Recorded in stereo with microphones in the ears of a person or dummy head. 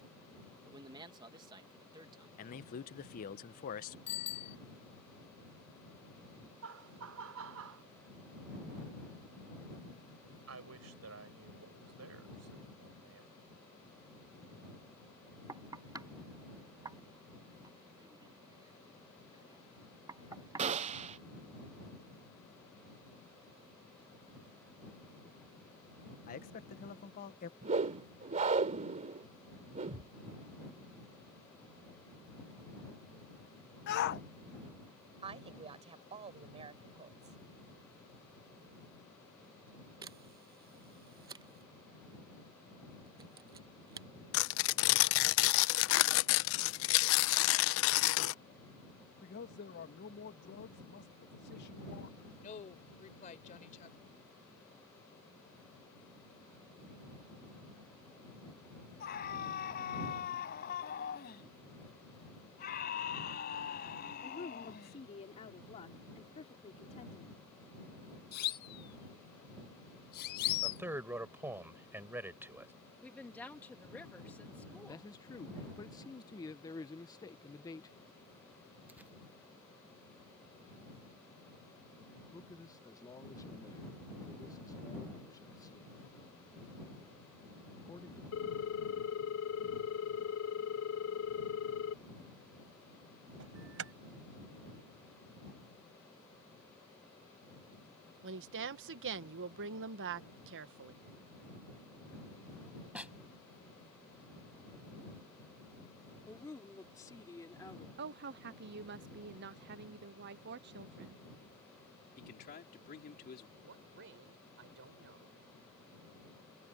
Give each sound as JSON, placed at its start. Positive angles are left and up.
{"t": 0.7, "sound": "a man speaking", "side_deg": -30}
{"t": 2.4, "sound": "a man speaking", "side_deg": 40}
{"t": 4.1, "sound": "a bicycle bell", "side_deg": 30}
{"t": 6.6, "sound": "laughter", "side_deg": -80}
{"t": 10.5, "sound": "a man speaking", "side_deg": -80}
{"t": 15.5, "sound": "knocking", "side_deg": -25}
{"t": 20.6, "sound": "a gunshot", "side_deg": -40}
{"t": 26.3, "sound": "a man speaking", "side_deg": 45}
{"t": 27.6, "sound": "a whoosh", "side_deg": -45}
{"t": 33.9, "sound": "a shout", "side_deg": 55}
{"t": 35.2, "sound": "a woman speaking", "side_deg": -30}
{"t": 40.0, "sound": "a camera shutter", "side_deg": -15}
{"t": 44.3, "sound": "tearing paper", "side_deg": 65}
{"t": 49.2, "sound": "a man speaking", "side_deg": 50}
{"t": 52.4, "sound": "a woman speaking", "side_deg": 40}
{"t": 59.0, "sound": "a scream", "side_deg": 50}
{"t": 64.2, "sound": "a woman speaking", "side_deg": 30}
{"t": 68.3, "sound": "a siren", "side_deg": 50}
{"t": 70.6, "sound": "a man speaking", "side_deg": -10}
{"t": 73.0, "sound": "a woman speaking", "side_deg": 5}
{"t": 74.8, "sound": "a man speaking", "side_deg": 20}
{"t": 78.9, "sound": "tearing paper", "side_deg": -15}
{"t": 82.3, "sound": "a man speaking", "side_deg": 20}
{"t": 88.3, "sound": "a ringtone", "side_deg": 70}
{"t": 93.4, "sound": "an alarm", "side_deg": -65}
{"t": 98.2, "sound": "a woman speaking", "side_deg": -75}
{"t": 103.0, "sound": "a snare drum", "side_deg": -5}
{"t": 106.3, "sound": "a woman speaking", "side_deg": 15}
{"t": 108.0, "sound": "a woman speaking", "side_deg": -50}
{"t": 112.2, "sound": "a man speaking", "side_deg": 50}
{"t": 113.6, "sound": "a man speaking", "side_deg": -75}